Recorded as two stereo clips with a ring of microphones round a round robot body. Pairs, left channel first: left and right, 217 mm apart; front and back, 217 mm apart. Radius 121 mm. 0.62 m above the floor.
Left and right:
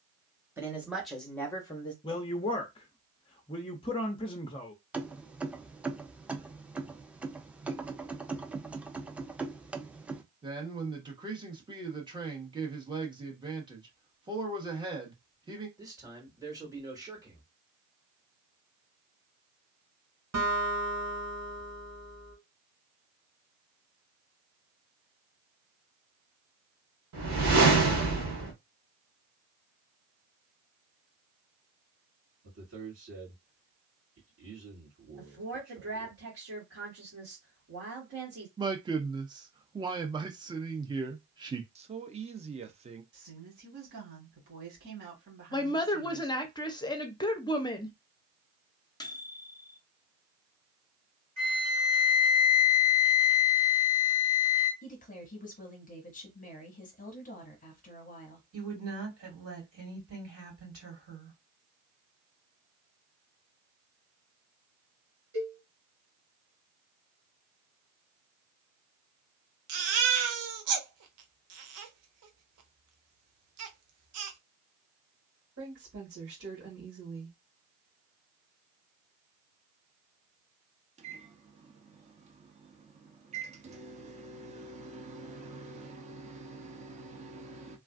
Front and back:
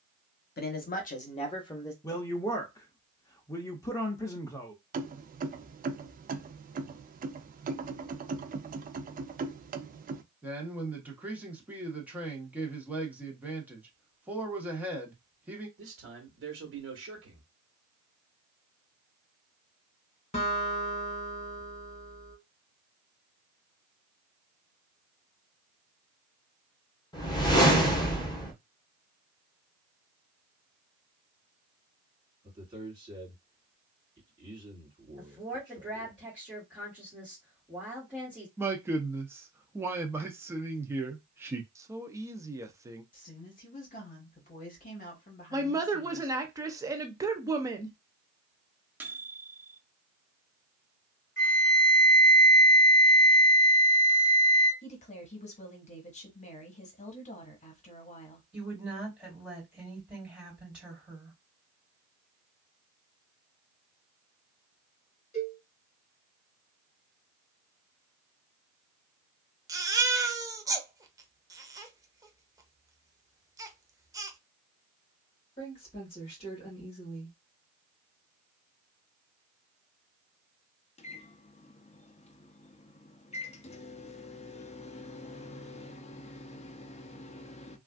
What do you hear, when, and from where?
0.6 s a man speaking: 15° right, 1.1 m; by 1.9 s 65° left, 0.9 m
2.0 s a woman speaking: 60° left, 0.5 m
4.9 s keys jangling: 170° right, 0.5 m
10.4 s a man speaking: 110° right, 1.1 m
15.8 s a man speaking: 165° right, 1.3 m
20.3 s a guitar: 60° right, 2.5 m
27.1 s a whoosh: 70° right, 1.5 m
32.4 s a man speaking: 105° right, 2.5 m
35.2 s a woman speaking: 100° right, 1.9 m
38.6 s a man speaking: 120° right, 0.5 m
41.8 s a man speaking: 115° right, 0.6 m
43.1 s a woman speaking: 50° right, 1.8 m
45.5 s a woman speaking: 130° left, 0.6 m
49.0 s a microwave: 115° left, 0.5 m
51.4 s a flute: 95° right, 2.5 m
54.8 s a woman speaking: 50° left, 1.0 m
58.5 s a woman speaking: 95° right, 2.5 m
65.3 s a cowbell: 60° right, 2 m
69.7 s a baby crying: 105° right, 0.8 m
75.6 s a woman speaking: 60° right, 2.0 m
81.0 s a microwave: 45° right, 0.6 m